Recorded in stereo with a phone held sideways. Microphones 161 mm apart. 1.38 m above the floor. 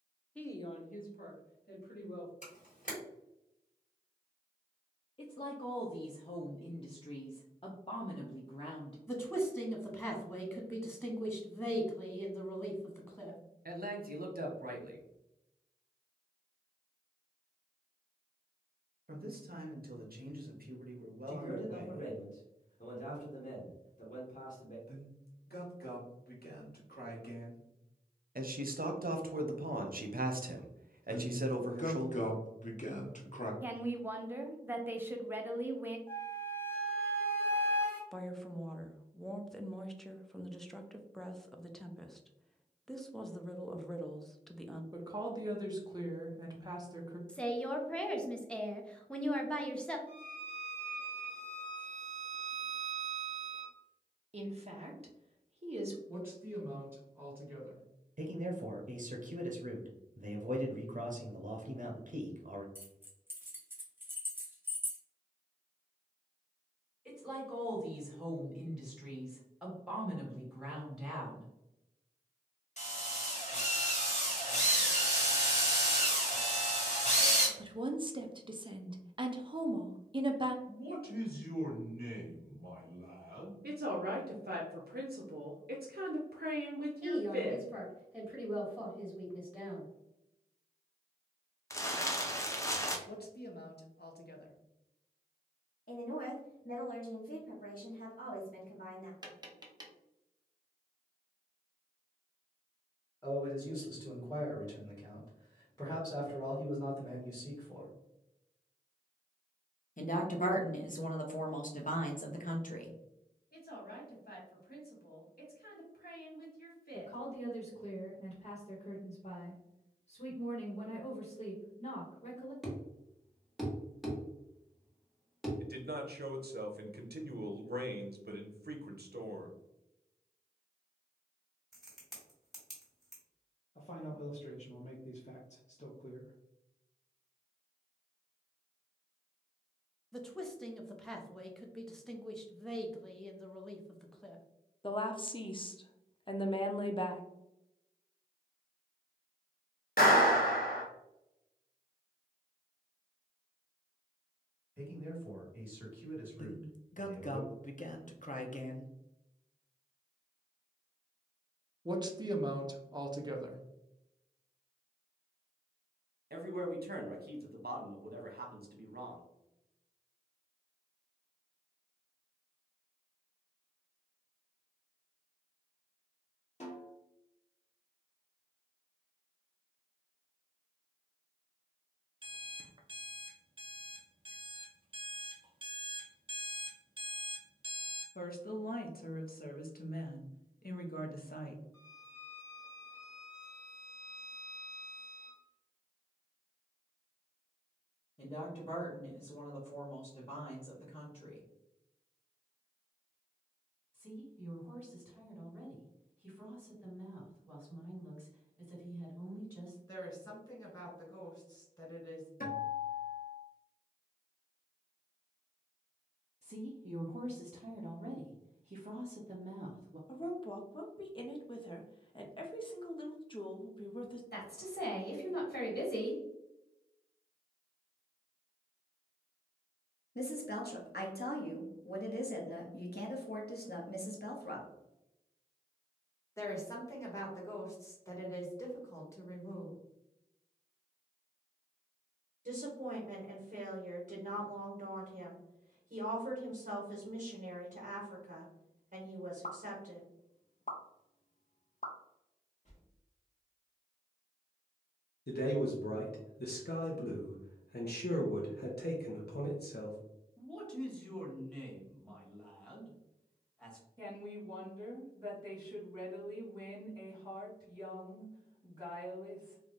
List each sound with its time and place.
0.3 s a woman speaking: 5° left (ahead or behind), 0.6 m; by 2.3 s 80° left, 1.7 m
2.4 s a camera shutter: 50° left (ahead or behind), 1.5 m
5.2 s a woman speaking: 35° left (ahead or behind), 0.5 m
9.1 s a man speaking: 15° left (ahead or behind), 1.1 m
13.7 s a man speaking: 65° right (ahead or behind), 0.8 m
19.1 s a man speaking: 70° right (ahead or behind), 0.9 m
21.3 s a man speaking: 55° left (ahead or behind), 1.1 m
24.9 s a man speaking: 80° left, 1.3 m
28.4 s a man speaking: 65° right (ahead or behind), 0.6 m
31.1 s a man speaking: 50° left (ahead or behind), 0.9 m
33.6 s a woman speaking: 15° right (ahead or behind), 0.7 m
36.1 s a flute: 15° left (ahead or behind), 0.6 m
38.1 s a woman speaking: centre (ahead or behind), 0.5 m
44.9 s a woman speaking: 25° right (ahead or behind), 0.9 m
47.3 s a woman speaking: 5° left (ahead or behind), 0.7 m
50.1 s a violin: 35° left (ahead or behind), 1.2 m
54.3 s a woman speaking: 40° right (ahead or behind), 0.8 m
56.1 s a man speaking: 15° right (ahead or behind), 1.8 m
58.2 s a man speaking: 55° right (ahead or behind), 0.7 m
62.8 s keys jangling: 15° right (ahead or behind), 0.9 m
67.0 s a woman speaking: 5° right (ahead or behind), 1.6 m
72.8 s a drill: 45° left (ahead or behind), 1.5 m
77.6 s a woman speaking: 30° right (ahead or behind), 0.5 m
80.7 s a man speaking: 80° left, 1.5 m
83.6 s a woman speaking: 80° right, 0.6 m
87.0 s a woman speaking: 10° right (ahead or behind), 1.8 m
91.7 s crumpling: 20° left (ahead or behind), 0.6 m
93.1 s a man speaking: 85° left, 0.8 m
95.9 s a woman speaking: 70° left (ahead or behind), 1.2 m
99.2 s tapping: 25° right (ahead or behind), 0.7 m
103.2 s a man speaking: 20° left (ahead or behind), 1.2 m
110.0 s a woman speaking: 55° left (ahead or behind), 0.8 m
113.5 s a woman speaking: 75° left (ahead or behind), 1.6 m
116.9 s a woman speaking: 45° left (ahead or behind), 1.2 m
122.6 s a thud: centre (ahead or behind), 1.0 m
125.6 s a man speaking: 85° right, 0.7 m
131.7 s a crack: centre (ahead or behind), 1.9 m
133.8 s a man speaking: 45° left (ahead or behind), 0.7 m
140.1 s a man speaking: 5° left (ahead or behind), 0.7 m
144.8 s a woman speaking: 30° left (ahead or behind), 0.5 m
150.0 s a clap: 70° left (ahead or behind), 1.4 m
154.8 s a man speaking: 10° right (ahead or behind), 1.8 m
156.4 s a man speaking: 55° left (ahead or behind), 0.6 m
161.8 s a man speaking: 25° right (ahead or behind), 0.6 m
166.3 s a man speaking: 80° right, 1.0 m
176.6 s a snare drum: 45° left (ahead or behind), 1.2 m
182.2 s an alarm clock: 30° right (ahead or behind), 0.6 m
188.2 s a woman speaking: 70° left (ahead or behind), 0.7 m
191.7 s a violin: 20° left (ahead or behind), 0.9 m
198.2 s a woman speaking: 35° left (ahead or behind), 1.0 m
203.9 s a woman speaking: 10° right (ahead or behind), 1.8 m
209.9 s a woman speaking: 25° left (ahead or behind), 1.4 m
212.4 s a guitar: 65° left (ahead or behind), 0.9 m
216.4 s a woman speaking: 45° right (ahead or behind), 0.6 m
220.1 s a woman speaking: 30° left (ahead or behind), 0.8 m
224.3 s a woman speaking: 85° left, 1.7 m
230.2 s a woman speaking: 85° left, 1.0 m
236.4 s a woman speaking: 20° left (ahead or behind), 1.2 m
242.4 s a woman speaking: 55° right (ahead or behind), 1.3 m
249.4 s a pop: 55° left (ahead or behind), 0.5 m
252.7 s a whoosh: 50° left (ahead or behind), 1.0 m
255.3 s a man speaking: 85° left, 0.7 m
260.4 s a man speaking: 5° left (ahead or behind), 1.5 m
264.0 s a woman speaking: 25° right (ahead or behind), 1.5 m